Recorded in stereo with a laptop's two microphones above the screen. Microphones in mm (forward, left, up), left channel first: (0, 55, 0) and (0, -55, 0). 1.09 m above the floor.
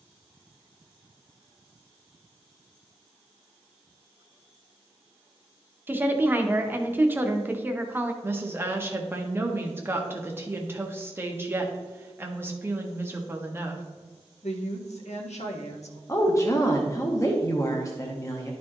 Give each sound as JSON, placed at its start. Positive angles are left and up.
{"t": 5.9, "sound": "a woman speaking", "side_deg": -20, "distance_m": 0.7}
{"t": 8.2, "sound": "a woman speaking", "side_deg": -20, "distance_m": 1.5}
{"t": 14.4, "sound": "a woman speaking", "side_deg": 85, "distance_m": 1.4}
{"t": 16.1, "sound": "a woman speaking", "side_deg": 25, "distance_m": 0.8}